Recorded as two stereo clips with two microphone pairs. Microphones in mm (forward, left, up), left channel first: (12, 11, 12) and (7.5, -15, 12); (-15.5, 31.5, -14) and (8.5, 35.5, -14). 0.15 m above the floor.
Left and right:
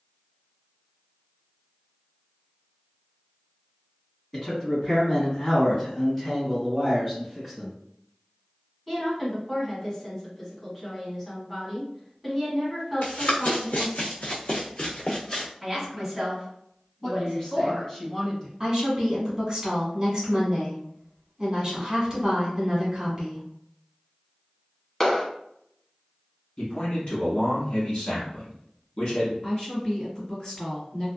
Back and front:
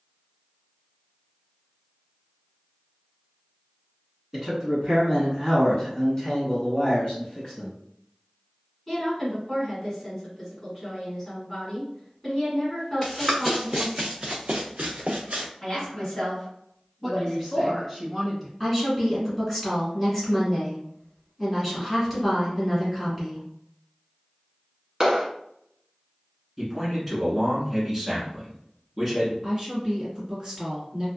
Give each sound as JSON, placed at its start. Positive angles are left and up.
{"t": 4.3, "sound": "a man speaking", "azimuth_deg": 55, "distance_m": 1.6}
{"t": 8.9, "sound": "a woman speaking", "azimuth_deg": 155, "distance_m": 1.4}
{"t": 13.0, "sound": "running footsteps", "azimuth_deg": 100, "distance_m": 1.0}
{"t": 15.6, "sound": "a woman speaking", "azimuth_deg": 170, "distance_m": 1.9}
{"t": 17.0, "sound": "a woman speaking", "azimuth_deg": 90, "distance_m": 1.1}
{"t": 18.6, "sound": "a woman speaking", "azimuth_deg": -115, "distance_m": 1.3}
{"t": 25.0, "sound": "a clap", "azimuth_deg": 25, "distance_m": 1.0}
{"t": 26.6, "sound": "a man speaking", "azimuth_deg": 95, "distance_m": 1.3}
{"t": 29.4, "sound": "a woman speaking", "azimuth_deg": 60, "distance_m": 2.0}